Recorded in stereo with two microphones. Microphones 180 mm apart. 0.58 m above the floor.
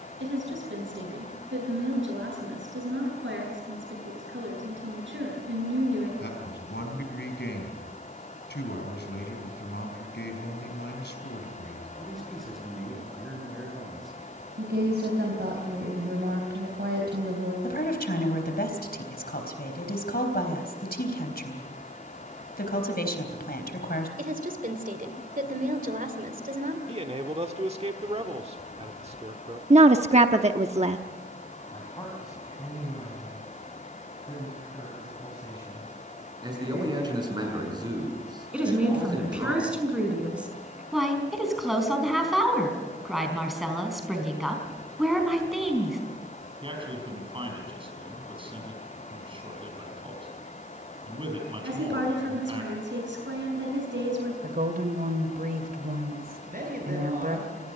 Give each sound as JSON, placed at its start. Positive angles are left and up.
{"t": 0.2, "sound": "a woman speaking", "side_deg": -85, "distance_m": 9.0}
{"t": 6.2, "sound": "a man speaking", "side_deg": 70, "distance_m": 4.5}
{"t": 12.0, "sound": "a man speaking", "side_deg": 0, "distance_m": 7.0}
{"t": 14.6, "sound": "a woman speaking", "side_deg": -60, "distance_m": 4.0}
{"t": 17.6, "sound": "a woman speaking", "side_deg": 55, "distance_m": 3.5}
{"t": 24.2, "sound": "a woman speaking", "side_deg": -45, "distance_m": 2.0}
{"t": 26.9, "sound": "a man speaking", "side_deg": -30, "distance_m": 1.2}
{"t": 29.7, "sound": "a woman speaking", "side_deg": -35, "distance_m": 0.8}
{"t": 31.7, "sound": "a man speaking", "side_deg": 20, "distance_m": 4.0}
{"t": 36.4, "sound": "a man speaking", "side_deg": -20, "distance_m": 6.5}
{"t": 38.5, "sound": "a woman speaking", "side_deg": -5, "distance_m": 5.0}
{"t": 40.9, "sound": "a woman speaking", "side_deg": 0, "distance_m": 4.0}
{"t": 46.6, "sound": "a man speaking", "side_deg": -30, "distance_m": 4.5}
{"t": 51.6, "sound": "a woman speaking", "side_deg": -75, "distance_m": 7.0}
{"t": 54.4, "sound": "a woman speaking", "side_deg": -50, "distance_m": 2.5}
{"t": 56.5, "sound": "a man speaking", "side_deg": -45, "distance_m": 8.0}